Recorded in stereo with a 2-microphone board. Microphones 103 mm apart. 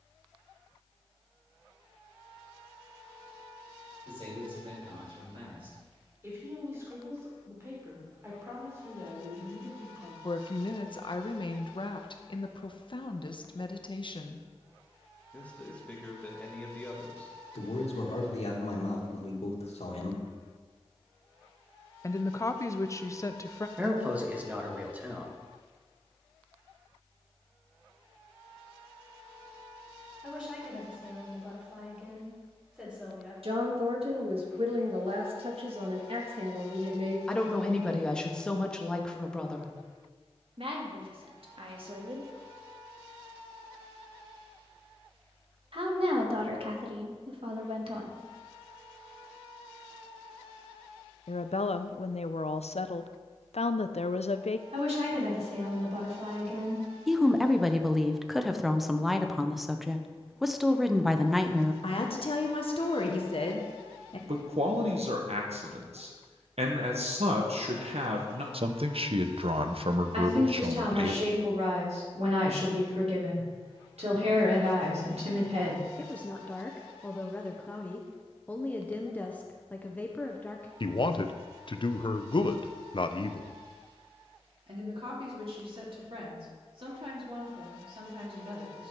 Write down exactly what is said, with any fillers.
For a few minutes I remained wrapped in the profoundest meditation. The words were hardly out of my mouth when we both saw him. And in the copies which she sent to friends, Mariposa is not a real town. John Thornton was whittling the last touches on an axe handle he had made. I don't know anybody I should so much like for a brother. Magnificent, I asserted. How now, daughter Kathleen, the father went on. Arabella, when they were all settled, found that there was a vac- I wish I could have sailed on the Butterfly again. He whom everybody believed could have thrown some light upon the subject was still ridden by the nightmare. I had to tell you my story, he said. But qualities are accidents, and as such should have not something she had drawn from her verbal I think just how my shape will rise when I shall be forgiven, till hair and eyes and timid head. It was not dark, although rather cloudy, only a dim dusk, like a vapor of dark. He wanted to do her good, not evil. And in the copies which she sent to friends, sometimes one form, sometimes another was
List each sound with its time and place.
4.0 s a man speaking: 55° right (ahead or behind), 5.5 m
6.2 s a woman speaking: 25° right (ahead or behind), 4 m
10.2 s a woman speaking: 50° left (ahead or behind), 0.8 m
15.3 s a man speaking: 15° left (ahead or behind), 2.0 m
17.6 s a man speaking: 80° left, 2.5 m
22.0 s a woman speaking: 30° left (ahead or behind), 0.7 m
23.8 s a man speaking: 15° right (ahead or behind), 1.7 m
30.2 s a woman speaking: 10° right (ahead or behind), 5 m
33.4 s a woman speaking: 60° right (ahead or behind), 2 m
37.3 s a woman speaking: 10° left (ahead or behind), 1.4 m
40.6 s a woman speaking: 55° right (ahead or behind), 1.9 m
45.7 s a woman speaking: 60° right (ahead or behind), 1.9 m
51.3 s a woman speaking: 85° left, 0.6 m
54.7 s a woman speaking: 85° right, 4 m
57.1 s a woman speaking: centre (ahead or behind), 0.8 m
61.8 s a woman speaking: 60° left (ahead or behind), 1.2 m
64.3 s a man speaking: 75° right (ahead or behind), 1.2 m
68.5 s a man speaking: 60° right (ahead or behind), 0.8 m
70.1 s a woman speaking: 85° right, 3.5 m
76.0 s a woman speaking: 15° left (ahead or behind), 0.8 m
80.8 s a man speaking: 50° left (ahead or behind), 0.7 m
84.7 s a woman speaking: 60° right (ahead or behind), 3.5 m